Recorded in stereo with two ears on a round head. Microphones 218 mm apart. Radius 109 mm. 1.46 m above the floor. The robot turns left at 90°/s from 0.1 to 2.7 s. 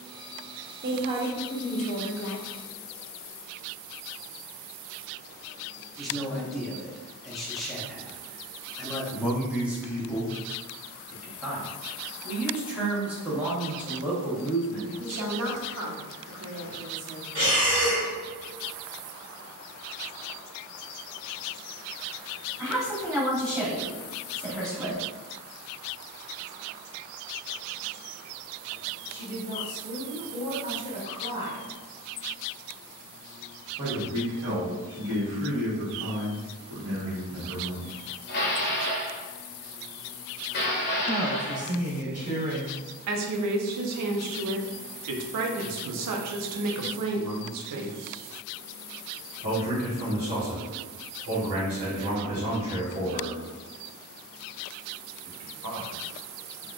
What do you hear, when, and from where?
0.8 s a woman speaking: 125° right, 0.5 m; by 2.5 s 85° left, 0.5 m
6.0 s a man speaking: centre (ahead or behind), 0.7 m
9.1 s a man speaking: 5° right (ahead or behind), 0.7 m
11.1 s a man speaking: 5° right (ahead or behind), 1.1 m
15.0 s a woman speaking: 65° right (ahead or behind), 0.9 m
17.4 s breathing: 35° right (ahead or behind), 1.6 m
22.6 s a woman speaking: 15° right (ahead or behind), 1.6 m
29.1 s a woman speaking: 30° right (ahead or behind), 1.8 m
33.8 s a man speaking: 50° right (ahead or behind), 1.3 m
38.3 s dishes clattering: 45° left (ahead or behind), 0.6 m
41.0 s a woman speaking: 35° right (ahead or behind), 1.6 m
43.1 s a woman speaking: 70° right (ahead or behind), 0.5 m
49.4 s a man speaking: 60° right (ahead or behind), 1.3 m
55.3 s a man speaking: 70° right (ahead or behind), 0.7 m